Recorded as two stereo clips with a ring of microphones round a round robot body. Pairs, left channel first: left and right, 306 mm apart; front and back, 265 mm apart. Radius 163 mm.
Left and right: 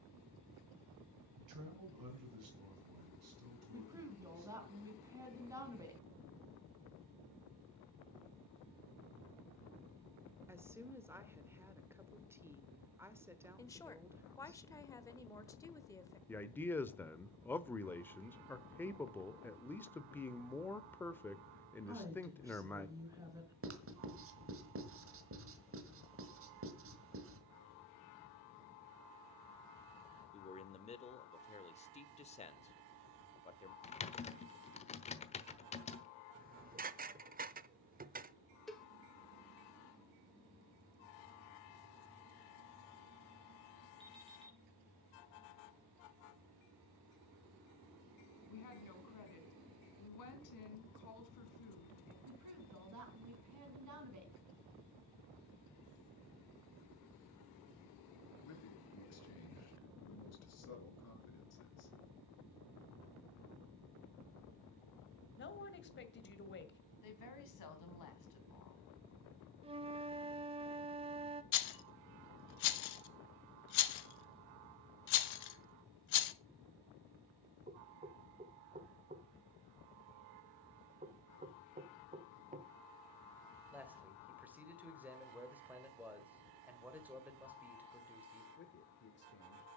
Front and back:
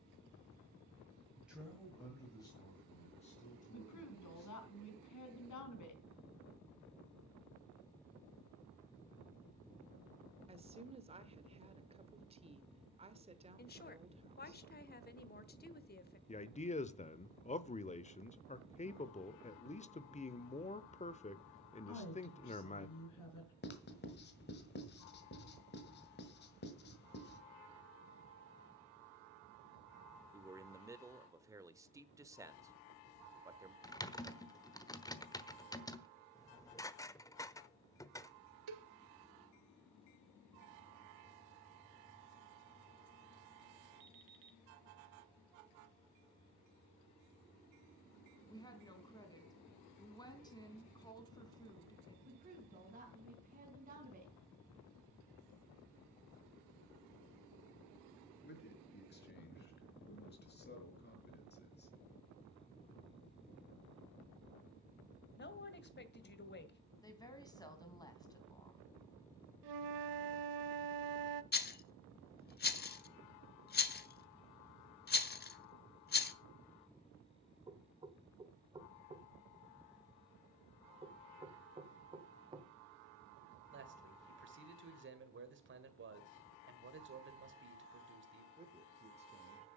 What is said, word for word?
Travel under this pathway will stop working. You could go back and repair them down a bit. As soon as I had had a cup of tea, I set out for the old house. Why should I have any more to do with the affair? The ideas, then, of relations are capable at least of being more perfect and distinct in our mind. We were in the middle of a fairly steep descent, but there... We had no credit. We went in, called for food. We proved all that and repaired them down a bit. With it, we exchanged the most subtle confidences. No one expected you to wait. They very seldom lasted long. Lastly, he proceeded to examine where this planet was, and what its orbit must be to produce the... With it, he exchanged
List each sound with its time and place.
1.4 s a man speaking: 95° right, 3 m; by 4.5 s 50° right, 3.5 m
3.7 s a woman speaking: 10° right, 3.5 m
10.5 s a woman speaking: 160° right, 1.3 m
13.6 s a woman speaking: 15° left, 1.1 m
16.3 s a man speaking: 15° left, 0.9 m
21.9 s a woman speaking: 10° right, 4.5 m
23.6 s writing: 50° right, 1.5 m
30.3 s a man speaking: 120° left, 0.9 m
33.8 s typing on a keyboard: 55° left, 1.2 m
36.4 s dishes clattering: 65° right, 0.6 m
38.7 s a cowbell: straight behind, 1.3 m
44.0 s an alarm clock: 165° right, 3 m
48.5 s a woman speaking: 75° left, 3.5 m
52.2 s a woman speaking: 120° right, 4 m
58.4 s a man speaking: 50° left, 5 m
65.4 s a man speaking: 40° left, 2 m
67.0 s a woman speaking: 75° left, 3.5 m
69.6 s a flute: 165° right, 0.5 m
71.5 s a rattle: 55° left, 0.9 m
77.7 s knocking: 125° right, 1.0 m
83.7 s a man speaking: 170° right, 2 m
88.6 s a man speaking: 125° left, 1.3 m